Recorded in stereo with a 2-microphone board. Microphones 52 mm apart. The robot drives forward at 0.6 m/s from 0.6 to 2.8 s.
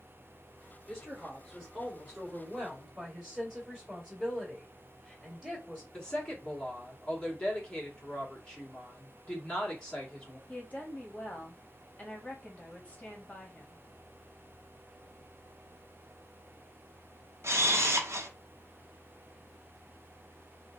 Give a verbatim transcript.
Mister Hobbs was almost overwhelmed by his sense of responsibility, and Dick was... The second ballade, although dedicated to Robert Schumann, did not excite his... He had done me well, and I reckoned I would stand by him.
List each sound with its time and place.
0.9 s a woman speaking: 5° right (ahead or behind), 2 m; by 5.8 s 10° right (ahead or behind), 1.4 m
5.9 s a woman speaking: 20° left (ahead or behind), 1.6 m
10.5 s a woman speaking: 30° left (ahead or behind), 1.3 m
17.4 s a camera shutter: 60° right (ahead or behind), 1.0 m